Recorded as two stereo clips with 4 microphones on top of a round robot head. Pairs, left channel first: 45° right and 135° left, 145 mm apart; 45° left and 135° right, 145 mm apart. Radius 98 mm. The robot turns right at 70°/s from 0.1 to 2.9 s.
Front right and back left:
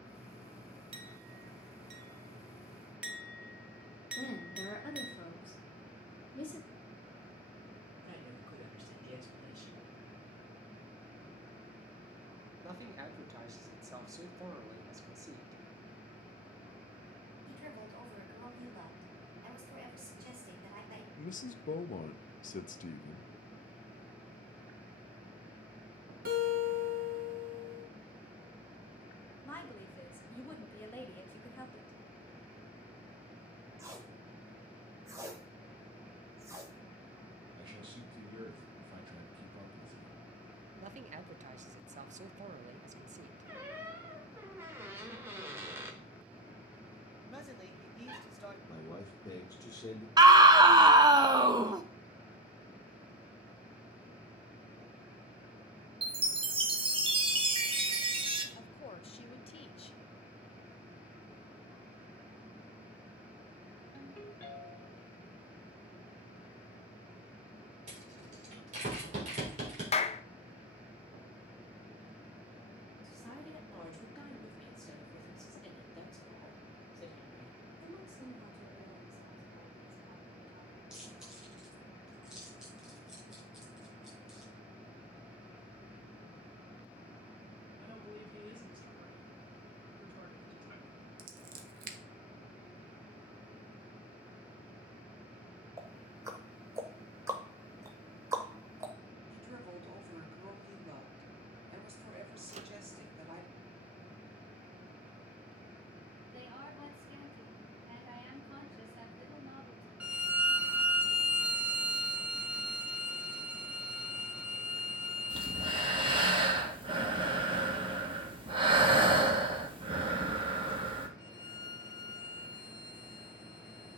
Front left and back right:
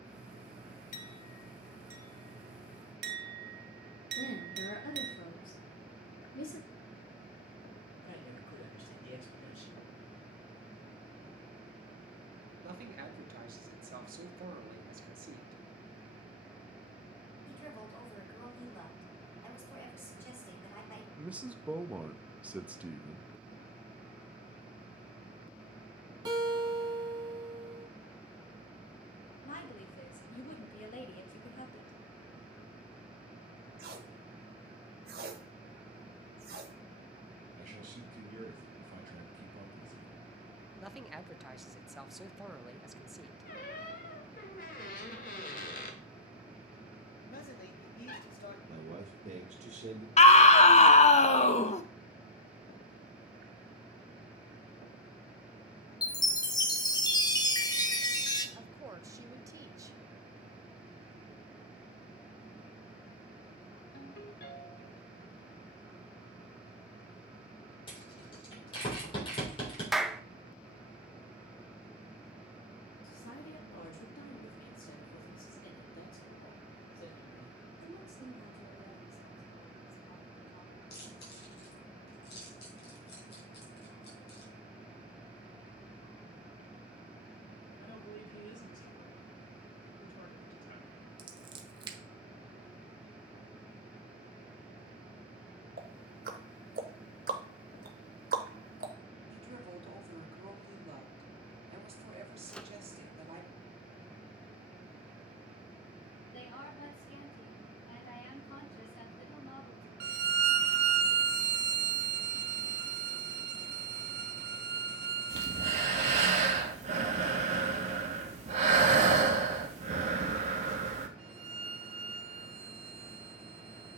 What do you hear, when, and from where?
0.9 s a clink: 80° left, 1.0 m; by 5.2 s 140° right, 1.0 m
4.2 s a woman speaking: 35° left, 1.9 m
8.0 s a man speaking: 100° left, 6 m
12.6 s a man speaking: 155° right, 1.3 m
17.5 s a woman speaking: 120° left, 4 m
21.2 s a man speaking: 55° right, 0.7 m
26.2 s a guitar: 160° left, 1.6 m
29.4 s a woman speaking: 30° left, 1.5 m
33.8 s tape being pulled: 155° right, 0.8 m
37.6 s a man speaking: 165° right, 2.5 m
40.8 s a man speaking: 135° left, 0.6 m
43.5 s a squeak: 65° left, 0.6 m
47.3 s a man speaking: 45° left, 1.3 m
48.7 s a man speaking: 105° right, 1.2 m
50.2 s a scream: 75° left, 0.9 m
56.0 s a chime: 100° left, 1.0 m
58.5 s a woman speaking: 75° right, 0.7 m
63.9 s a ringtone: 35° left, 2 m
67.9 s a rattle: 100° left, 3.5 m
69.9 s a clap: 50° right, 0.6 m
73.0 s a woman speaking: 45° left, 2 m
77.8 s a woman speaking: 90° left, 4 m
80.9 s chewing: 50° left, 4 m
87.8 s a woman speaking: 80° left, 3.5 m
91.2 s scissors: 165° left, 0.8 m
95.8 s ticking: 155° right, 0.7 m
99.3 s a woman speaking: straight behind, 2.5 m
102.5 s a microwave: 125° left, 0.6 m
106.3 s a woman speaking: 90° left, 5.5 m
110.0 s a violin: 140° right, 0.6 m
115.3 s breathing: 170° right, 1.2 m
121.2 s a violin: 100° right, 0.6 m